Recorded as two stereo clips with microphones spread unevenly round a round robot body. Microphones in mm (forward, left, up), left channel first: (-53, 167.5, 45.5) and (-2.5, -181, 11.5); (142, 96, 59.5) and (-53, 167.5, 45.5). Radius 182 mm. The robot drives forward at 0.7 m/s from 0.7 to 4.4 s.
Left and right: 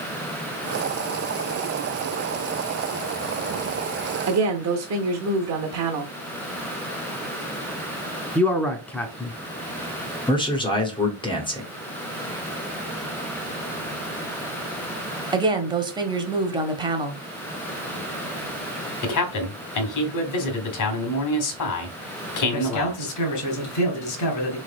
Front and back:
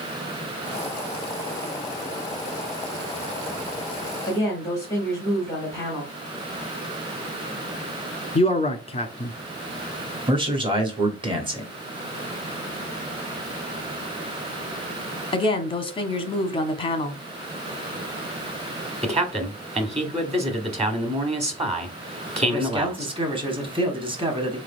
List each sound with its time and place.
4.3 s a woman speaking: 90° right, 1.0 m; by 6.1 s 100° right, 1.0 m
8.3 s a man speaking: 5° left, 0.8 m
10.3 s a man speaking: 170° left, 1.2 m
15.3 s a woman speaking: 45° right, 0.8 m
19.0 s a man speaking: 115° left, 1.6 m
22.5 s a man speaking: 110° left, 1.4 m